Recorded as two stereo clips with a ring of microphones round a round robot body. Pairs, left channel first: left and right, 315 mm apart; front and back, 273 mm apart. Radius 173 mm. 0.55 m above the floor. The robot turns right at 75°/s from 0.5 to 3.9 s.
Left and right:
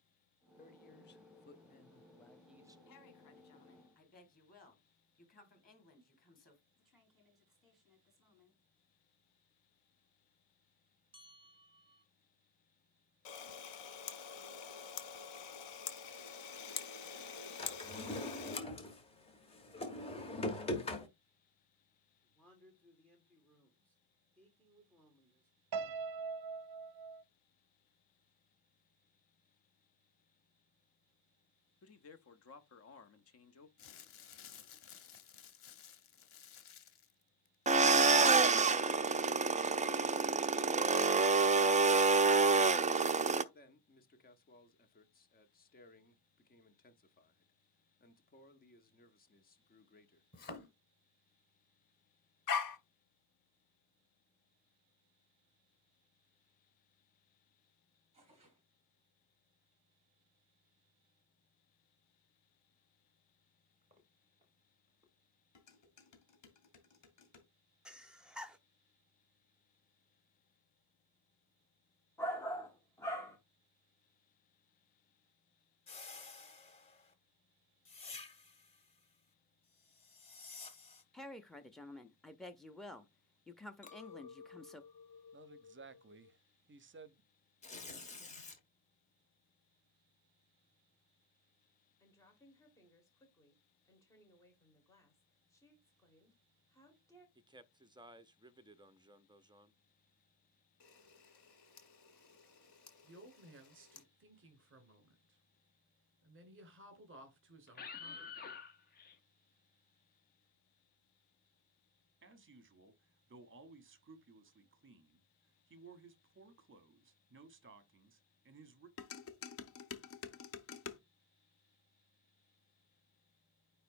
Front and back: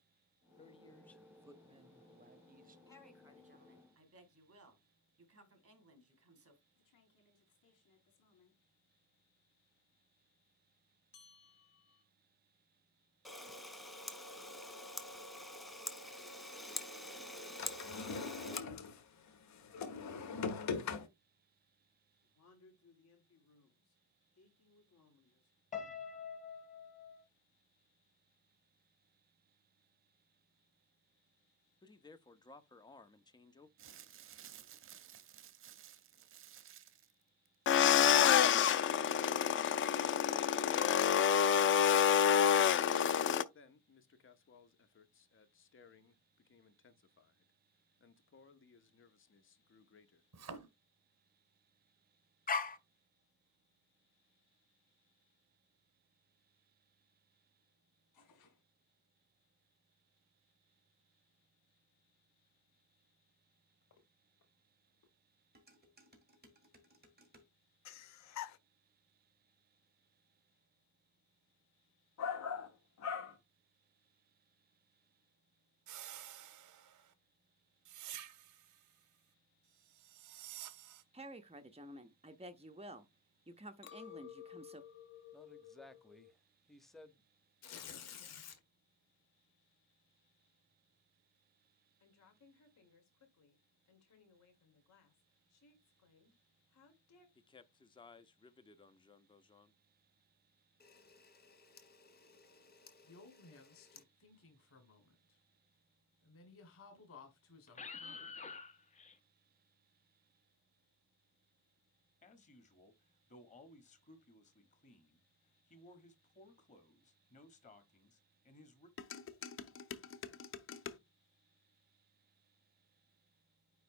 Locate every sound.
0.6 s a man speaking: 40° left, 0.8 m; by 2.8 s 155° right, 0.8 m
2.9 s a woman speaking: 75° left, 2.5 m; by 6.6 s 150° left, 2.5 m
6.8 s a woman speaking: straight ahead, 5 m
11.1 s a bell: 25° right, 1.4 m
13.2 s a camera shutter: 90° left, 1.3 m
17.6 s a drawer: 20° left, 1.4 m
22.2 s a man speaking: 5° left, 2 m
25.7 s a piano: 70° right, 0.7 m
31.8 s a man speaking: 70° left, 1.0 m
33.8 s crumpling: 140° left, 0.6 m
37.7 s a drill: 30° right, 0.5 m
43.5 s a man speaking: 35° left, 1.2 m
50.3 s a thud: 150° left, 1.4 m
52.5 s a dog barking: 60° left, 1.1 m
58.1 s tearing paper: 20° right, 3.5 m
63.8 s footsteps: 20° right, 5 m; by 65.2 s 5° right, 5 m
65.5 s dishes clattering: 125° left, 2.5 m
67.8 s breathing: 5° right, 0.7 m
72.2 s a shout: 10° left, 1.3 m
75.9 s a whoosh: 160° left, 0.8 m
81.1 s a woman speaking: straight behind, 0.6 m
83.8 s a clink: 30° left, 0.9 m
85.3 s a man speaking: 90° right, 0.7 m
87.6 s tearing paper: 25° left, 1.9 m
92.0 s a woman speaking: 10° left, 2.5 m
97.3 s a man speaking: 40° right, 0.6 m
100.8 s a camera shutter: 55° left, 1.9 m
103.0 s a woman speaking: 40° right, 2 m
107.7 s a scream: 50° left, 0.9 m
112.2 s a man speaking: 55° right, 1.2 m
119.0 s dishes clattering: 45° left, 0.8 m